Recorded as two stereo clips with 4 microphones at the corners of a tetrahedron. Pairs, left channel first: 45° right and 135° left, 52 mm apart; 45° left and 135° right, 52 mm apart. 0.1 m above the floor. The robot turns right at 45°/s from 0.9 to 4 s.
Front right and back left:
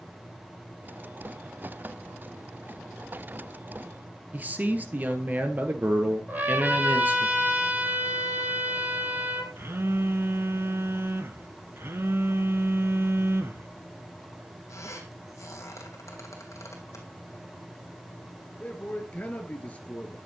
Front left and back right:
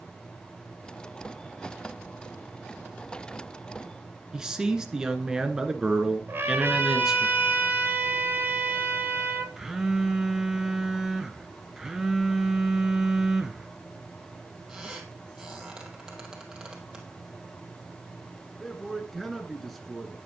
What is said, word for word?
He seized the young man by the girdle, and in an instant therefore it cannot be destroyed.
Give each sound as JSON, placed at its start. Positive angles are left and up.
{"t": 4.3, "sound": "a man speaking", "azimuth_deg": 160, "distance_m": 1.2}
{"t": 6.3, "sound": "a trumpet", "azimuth_deg": -175, "distance_m": 1.7}
{"t": 9.6, "sound": "a phone buzzing", "azimuth_deg": 145, "distance_m": 0.7}
{"t": 14.7, "sound": "a squeak", "azimuth_deg": -60, "distance_m": 2.5}
{"t": 18.6, "sound": "a man speaking", "azimuth_deg": -40, "distance_m": 1.2}